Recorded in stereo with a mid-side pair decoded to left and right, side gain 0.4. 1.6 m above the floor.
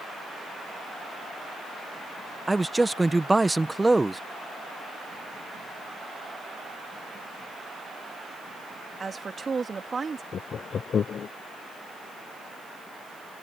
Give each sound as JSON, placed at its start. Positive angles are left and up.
{"t": 2.5, "sound": "a man speaking", "azimuth_deg": -20}
{"t": 9.0, "sound": "a woman speaking", "azimuth_deg": -40}
{"t": 10.3, "sound": "laughter", "azimuth_deg": 55}